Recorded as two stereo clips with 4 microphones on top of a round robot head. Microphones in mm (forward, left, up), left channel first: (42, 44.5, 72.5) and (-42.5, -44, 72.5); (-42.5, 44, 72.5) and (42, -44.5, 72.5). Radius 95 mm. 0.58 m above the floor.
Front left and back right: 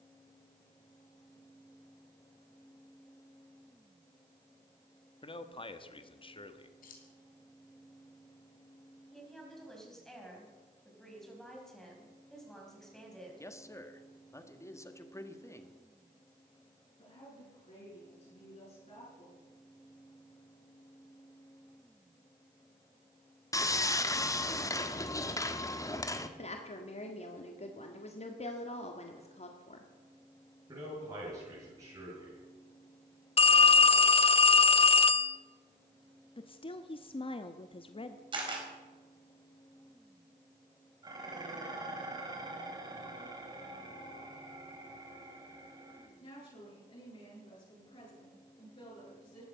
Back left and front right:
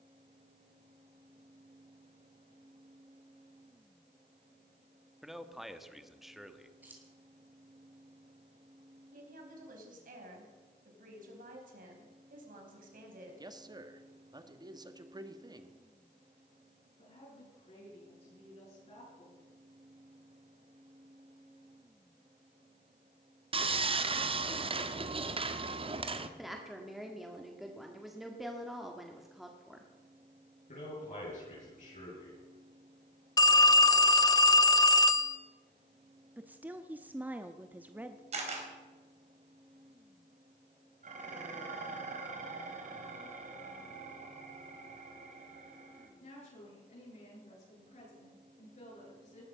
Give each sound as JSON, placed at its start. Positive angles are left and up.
{"t": 5.2, "sound": "a man speaking", "azimuth_deg": 40, "distance_m": 1.4}
{"t": 6.8, "sound": "keys jangling", "azimuth_deg": 30, "distance_m": 3.5}
{"t": 9.1, "sound": "a woman speaking", "azimuth_deg": -40, "distance_m": 4.5}
{"t": 13.4, "sound": "a man speaking", "azimuth_deg": -10, "distance_m": 1.5}
{"t": 17.0, "sound": "a woman speaking", "azimuth_deg": 90, "distance_m": 7.5}
{"t": 23.5, "sound": "sawing", "azimuth_deg": -15, "distance_m": 1.3}
{"t": 26.4, "sound": "a woman speaking", "azimuth_deg": 40, "distance_m": 1.6}
{"t": 30.7, "sound": "a man speaking", "azimuth_deg": 160, "distance_m": 9.0}
{"t": 33.4, "sound": "a phone ringing", "azimuth_deg": 80, "distance_m": 0.7}
{"t": 36.4, "sound": "a woman speaking", "azimuth_deg": 25, "distance_m": 0.9}
{"t": 38.3, "sound": "a camera shutter", "azimuth_deg": -80, "distance_m": 4.0}
{"t": 41.0, "sound": "dishes clattering", "azimuth_deg": -70, "distance_m": 3.0}
{"t": 46.2, "sound": "a woman speaking", "azimuth_deg": 100, "distance_m": 9.5}